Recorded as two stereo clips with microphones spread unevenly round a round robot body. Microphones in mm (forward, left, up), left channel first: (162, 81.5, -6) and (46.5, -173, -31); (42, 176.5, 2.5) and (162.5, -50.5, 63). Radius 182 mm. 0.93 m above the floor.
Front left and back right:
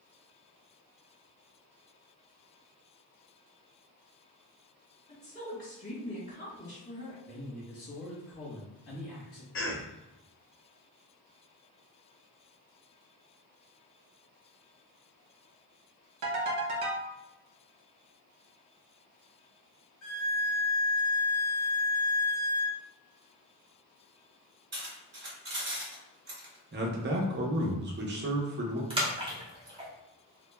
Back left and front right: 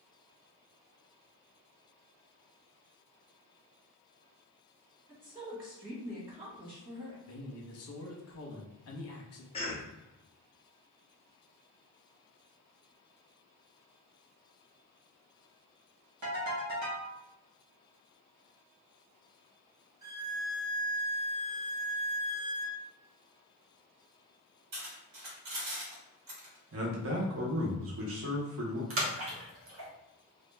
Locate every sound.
5.1 s a woman speaking: 10° left, 1.5 m
7.3 s a man speaking: 120° left, 0.7 m
9.5 s a cough: 90° left, 1.0 m
16.2 s a ringtone: 100° right, 0.7 m
20.0 s a violin: 20° left, 1.4 m
24.7 s cutlery clinking: 65° right, 1.2 m
26.7 s a man speaking: 95° right, 0.5 m
28.9 s a splash: 65° right, 0.8 m